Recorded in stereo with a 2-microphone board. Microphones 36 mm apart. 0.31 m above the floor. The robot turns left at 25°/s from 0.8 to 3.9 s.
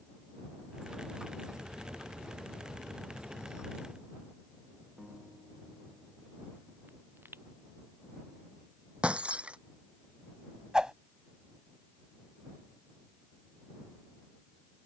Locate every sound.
5.0 s a guitar: 5° left (ahead or behind)
6.9 s a pop: 80° right
9.0 s breaking glass: 35° right (ahead or behind)
10.7 s a whoosh: 25° right (ahead or behind)